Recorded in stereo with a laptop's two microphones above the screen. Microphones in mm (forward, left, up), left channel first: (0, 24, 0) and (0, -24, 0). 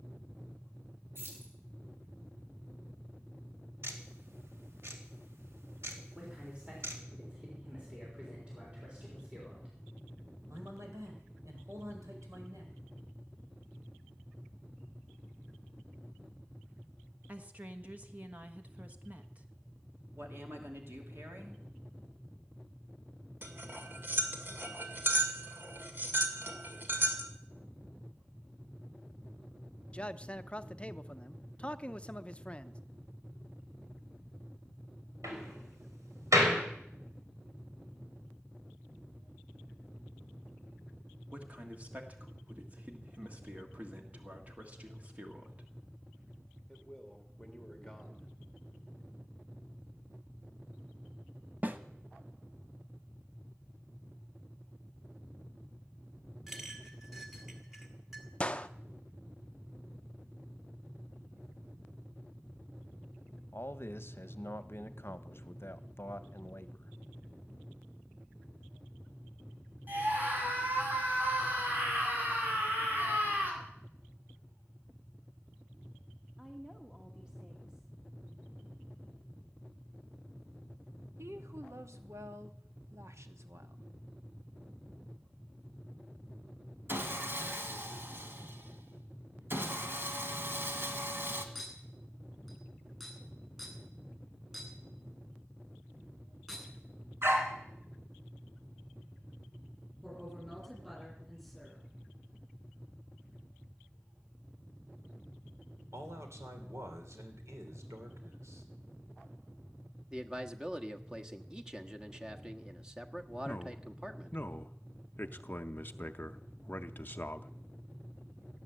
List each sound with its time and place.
1.1 s keys jangling: 50° right (ahead or behind), 9 m
3.8 s ticking: 60° right (ahead or behind), 2 m
6.2 s a man speaking: 20° right (ahead or behind), 4 m
10.5 s a man speaking: 80° right, 5 m
17.3 s a woman speaking: 35° right (ahead or behind), 1.3 m
20.2 s a woman speaking: 50° right (ahead or behind), 2.5 m
23.4 s cutlery clinking: 45° right (ahead or behind), 2 m
29.9 s a man speaking: 20° left (ahead or behind), 0.6 m
35.2 s a door slam: 85° right, 3.5 m
41.3 s a man speaking: 30° right (ahead or behind), 1.8 m
46.7 s a man speaking: 5° left (ahead or behind), 2 m
51.6 s a snare drum: 35° right (ahead or behind), 1.2 m
56.5 s a clink: 5° right (ahead or behind), 1.8 m
58.4 s a gunshot: 25° left (ahead or behind), 0.6 m
63.5 s a man speaking: 50° left (ahead or behind), 0.9 m
69.9 s a scream: 40° right (ahead or behind), 9.5 m
76.4 s a woman speaking: 15° right (ahead or behind), 1.7 m
81.2 s a woman speaking: 70° right (ahead or behind), 1.2 m
86.9 s sawing: 50° right (ahead or behind), 1.4 m
91.5 s a clink: 5° right (ahead or behind), 9.5 m
97.2 s a dog barking: 55° right (ahead or behind), 3.5 m
100.0 s a woman speaking: centre (ahead or behind), 9.5 m
105.9 s a man speaking: 75° right (ahead or behind), 3 m
110.1 s a man speaking: 15° right (ahead or behind), 1.5 m
113.5 s a man speaking: 40° left (ahead or behind), 0.5 m